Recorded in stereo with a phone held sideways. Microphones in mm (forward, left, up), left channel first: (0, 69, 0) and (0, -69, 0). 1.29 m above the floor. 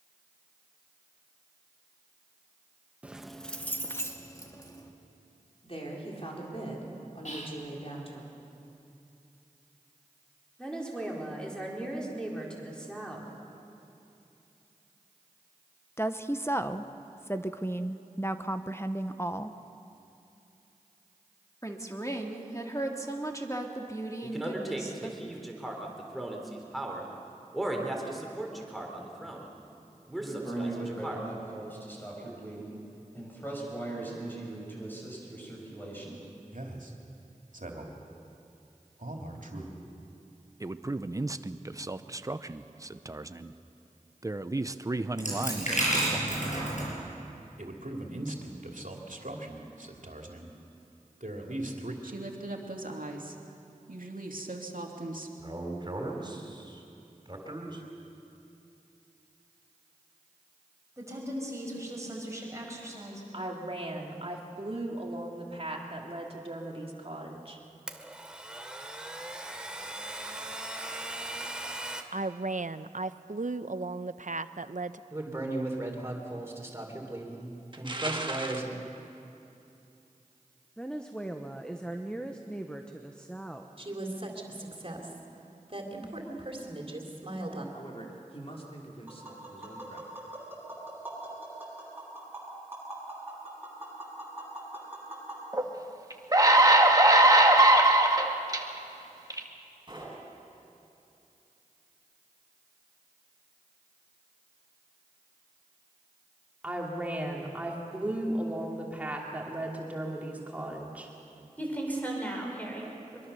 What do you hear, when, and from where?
3.0 s keys jangling: 10° right (ahead or behind), 0.7 m; by 4.9 s 30° left (ahead or behind), 1.9 m
5.6 s a woman speaking: 45° left (ahead or behind), 4.5 m
7.2 s whispering: 60° left (ahead or behind), 4 m
10.6 s a woman speaking: 5° left (ahead or behind), 4.5 m
16.0 s a woman speaking: 20° left (ahead or behind), 0.7 m
21.6 s a woman speaking: 25° left (ahead or behind), 2 m
24.2 s a man speaking: centre (ahead or behind), 3.5 m
30.2 s a man speaking: 15° left (ahead or behind), 7 m
36.5 s a man speaking: 70° right (ahead or behind), 3 m
40.6 s a man speaking: 25° right (ahead or behind), 0.7 m
45.2 s a dropped coin: 60° left (ahead or behind), 6.5 m
47.6 s a man speaking: 70° right (ahead or behind), 3 m
52.0 s a woman speaking: 85° right, 2.5 m
55.4 s a man speaking: 35° right (ahead or behind), 3.5 m
61.0 s a woman speaking: 20° right (ahead or behind), 5.5 m
63.3 s a woman speaking: 45° right (ahead or behind), 2.5 m
67.9 s a blender: 5° right (ahead or behind), 1.3 m
72.1 s a woman speaking: 65° right (ahead or behind), 0.6 m
75.1 s a man speaking: 20° right (ahead or behind), 3.5 m
77.7 s crushing: 35° right (ahead or behind), 1.3 m
80.8 s a woman speaking: 5° left (ahead or behind), 0.9 m
83.8 s a woman speaking: 40° right (ahead or behind), 3 m
87.8 s a man speaking: 45° left (ahead or behind), 3.5 m
89.1 s tapping: 15° right (ahead or behind), 9.5 m
95.5 s a scream: 25° right (ahead or behind), 2 m
99.9 s knocking: 35° right (ahead or behind), 9 m
106.6 s a woman speaking: 10° right (ahead or behind), 3 m
111.6 s a woman speaking: 10° left (ahead or behind), 5 m